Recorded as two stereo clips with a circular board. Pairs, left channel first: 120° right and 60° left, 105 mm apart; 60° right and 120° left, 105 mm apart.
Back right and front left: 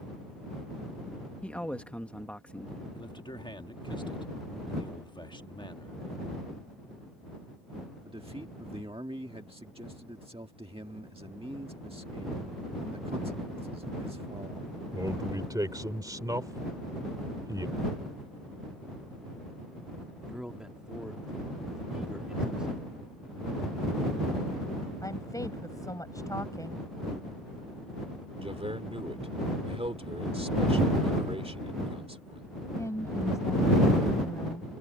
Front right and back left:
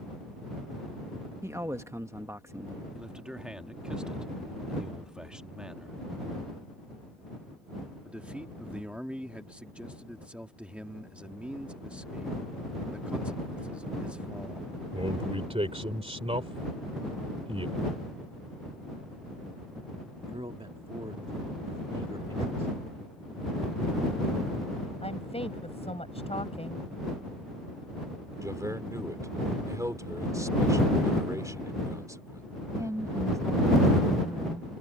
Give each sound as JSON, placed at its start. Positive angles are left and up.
{"t": 1.4, "sound": "a man speaking", "azimuth_deg": 165}
{"t": 3.0, "sound": "a man speaking", "azimuth_deg": -160}
{"t": 8.1, "sound": "a man speaking", "azimuth_deg": 45}
{"t": 14.9, "sound": "a man speaking", "azimuth_deg": 110}
{"t": 20.2, "sound": "a man speaking", "azimuth_deg": 140}
{"t": 25.0, "sound": "a woman speaking", "azimuth_deg": -65}
{"t": 28.4, "sound": "a man speaking", "azimuth_deg": 65}
{"t": 32.8, "sound": "a woman speaking", "azimuth_deg": 180}